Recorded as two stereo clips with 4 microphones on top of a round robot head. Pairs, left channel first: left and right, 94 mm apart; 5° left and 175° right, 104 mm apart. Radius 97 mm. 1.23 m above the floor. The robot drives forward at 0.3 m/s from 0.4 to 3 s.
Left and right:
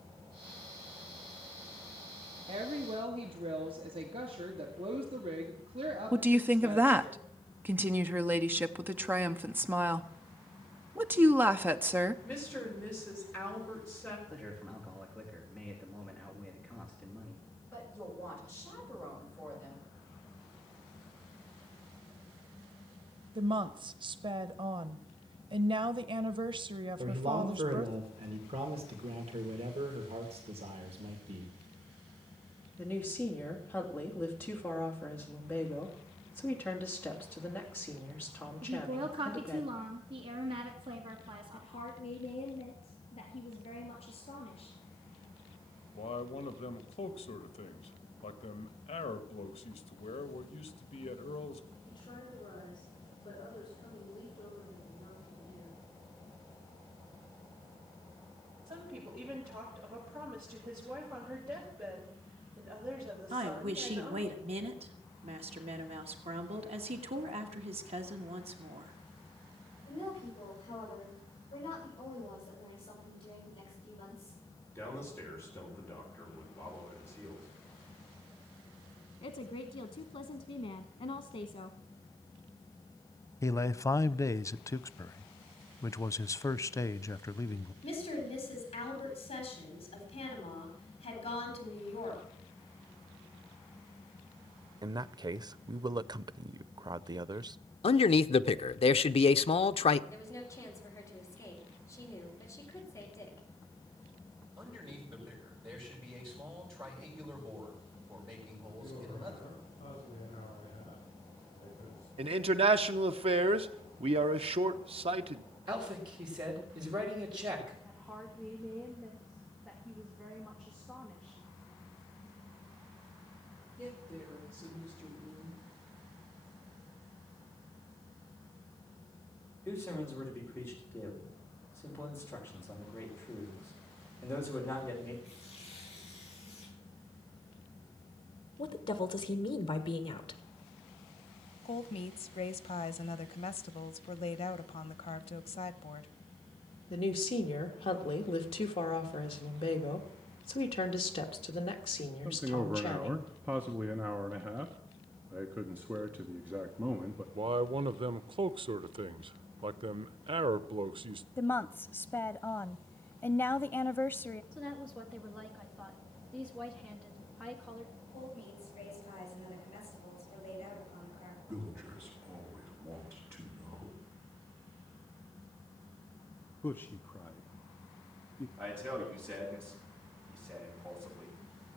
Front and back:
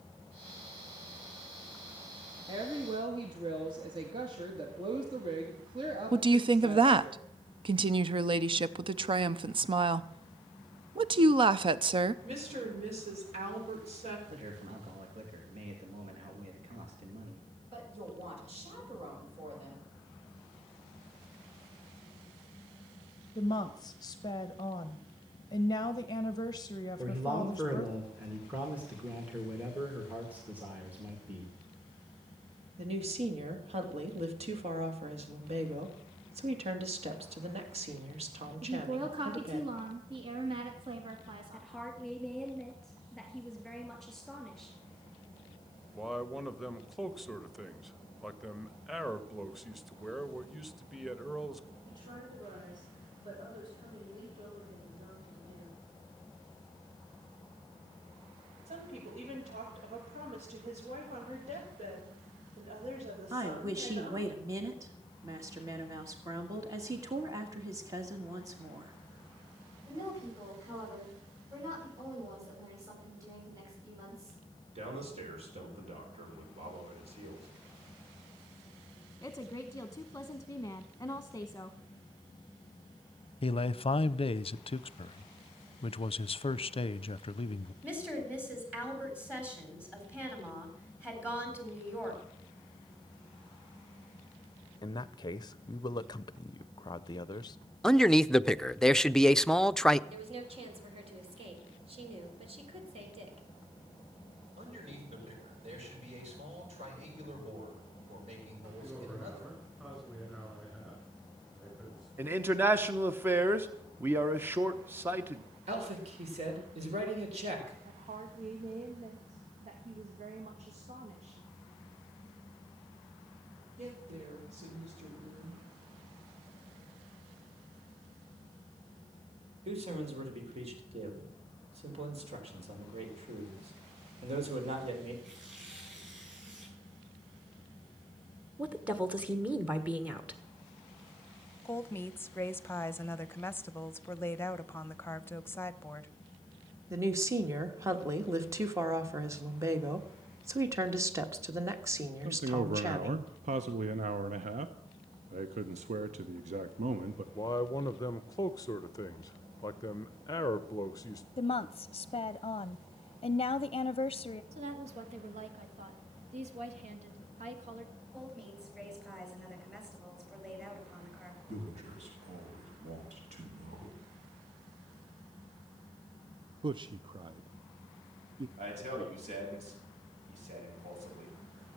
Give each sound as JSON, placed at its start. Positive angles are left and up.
{"t": 2.5, "sound": "a woman speaking", "azimuth_deg": -120, "distance_m": 1.7}
{"t": 6.1, "sound": "a woman speaking", "azimuth_deg": -155, "distance_m": 0.7}
{"t": 12.2, "sound": "a woman speaking", "azimuth_deg": 175, "distance_m": 5.5}
{"t": 14.3, "sound": "a man speaking", "azimuth_deg": -175, "distance_m": 2.5}
{"t": 17.7, "sound": "a woman speaking", "azimuth_deg": 165, "distance_m": 7.5}
{"t": 23.4, "sound": "a woman speaking", "azimuth_deg": -55, "distance_m": 0.8}
{"t": 27.0, "sound": "a man speaking", "azimuth_deg": -100, "distance_m": 2.5}
{"t": 32.8, "sound": "a woman speaking", "azimuth_deg": 170, "distance_m": 2.5}
{"t": 38.6, "sound": "a woman speaking", "azimuth_deg": -130, "distance_m": 1.8}
{"t": 41.5, "sound": "a woman speaking", "azimuth_deg": 95, "distance_m": 3.0}
{"t": 46.0, "sound": "a man speaking", "azimuth_deg": 95, "distance_m": 1.3}
{"t": 51.9, "sound": "a woman speaking", "azimuth_deg": 140, "distance_m": 5.0}
{"t": 58.6, "sound": "a woman speaking", "azimuth_deg": -155, "distance_m": 6.5}
{"t": 63.3, "sound": "a woman speaking", "azimuth_deg": -110, "distance_m": 1.8}
{"t": 69.8, "sound": "a woman speaking", "azimuth_deg": 130, "distance_m": 9.0}
{"t": 74.8, "sound": "a man speaking", "azimuth_deg": 165, "distance_m": 5.0}
{"t": 79.2, "sound": "a woman speaking", "azimuth_deg": 70, "distance_m": 1.0}
{"t": 83.4, "sound": "a man speaking", "azimuth_deg": 30, "distance_m": 0.6}
{"t": 87.8, "sound": "a woman speaking", "azimuth_deg": 110, "distance_m": 3.5}
{"t": 94.8, "sound": "a man speaking", "azimuth_deg": -45, "distance_m": 0.6}
{"t": 97.8, "sound": "a man speaking", "azimuth_deg": 90, "distance_m": 0.6}
{"t": 100.1, "sound": "a woman speaking", "azimuth_deg": 160, "distance_m": 4.0}
{"t": 104.6, "sound": "a man speaking", "azimuth_deg": -160, "distance_m": 7.5}
{"t": 108.6, "sound": "a man speaking", "azimuth_deg": 100, "distance_m": 6.0}
{"t": 112.2, "sound": "a man speaking", "azimuth_deg": -105, "distance_m": 0.9}
{"t": 115.7, "sound": "a man speaking", "azimuth_deg": -140, "distance_m": 4.0}
{"t": 117.8, "sound": "a woman speaking", "azimuth_deg": -175, "distance_m": 1.9}
{"t": 123.8, "sound": "a woman speaking", "azimuth_deg": 175, "distance_m": 6.0}
{"t": 129.7, "sound": "a man speaking", "azimuth_deg": 165, "distance_m": 4.0}
{"t": 135.2, "sound": "tearing paper", "azimuth_deg": 105, "distance_m": 10.0}
{"t": 138.6, "sound": "a woman speaking", "azimuth_deg": 110, "distance_m": 1.4}
{"t": 141.7, "sound": "a woman speaking", "azimuth_deg": 75, "distance_m": 0.8}
{"t": 146.9, "sound": "a woman speaking", "azimuth_deg": 120, "distance_m": 1.6}
{"t": 152.2, "sound": "a man speaking", "azimuth_deg": -165, "distance_m": 0.7}
{"t": 157.3, "sound": "a man speaking", "azimuth_deg": -60, "distance_m": 0.6}
{"t": 161.4, "sound": "a woman speaking", "azimuth_deg": 30, "distance_m": 0.6}
{"t": 164.5, "sound": "a woman speaking", "azimuth_deg": -170, "distance_m": 1.9}
{"t": 168.1, "sound": "a woman speaking", "azimuth_deg": 100, "distance_m": 8.5}
{"t": 171.5, "sound": "a man speaking", "azimuth_deg": -160, "distance_m": 6.5}
{"t": 176.6, "sound": "a man speaking", "azimuth_deg": 155, "distance_m": 0.5}
{"t": 178.6, "sound": "a man speaking", "azimuth_deg": -165, "distance_m": 6.0}